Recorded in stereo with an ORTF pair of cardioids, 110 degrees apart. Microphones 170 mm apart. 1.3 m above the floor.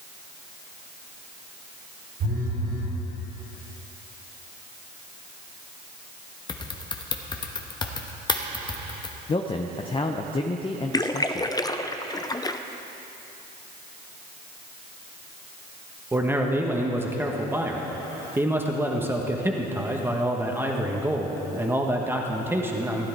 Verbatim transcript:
Milton, a town of dignity and distinction. Ordinarily, Lane was a careful buyer. He must have let himself get hypnotized by all that ivory and gold, and all that documentation on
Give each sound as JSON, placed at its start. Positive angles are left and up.
{"t": 2.2, "sound": "a phone buzzing", "azimuth_deg": -65, "distance_m": 4.0}
{"t": 6.5, "sound": "typing on a keyboard", "azimuth_deg": 30, "distance_m": 1.0}
{"t": 9.3, "sound": "a man speaking", "azimuth_deg": 30, "distance_m": 0.6}
{"t": 10.9, "sound": "a splash", "azimuth_deg": 25, "distance_m": 0.5}
{"t": 16.1, "sound": "a man speaking", "azimuth_deg": -10, "distance_m": 1.2}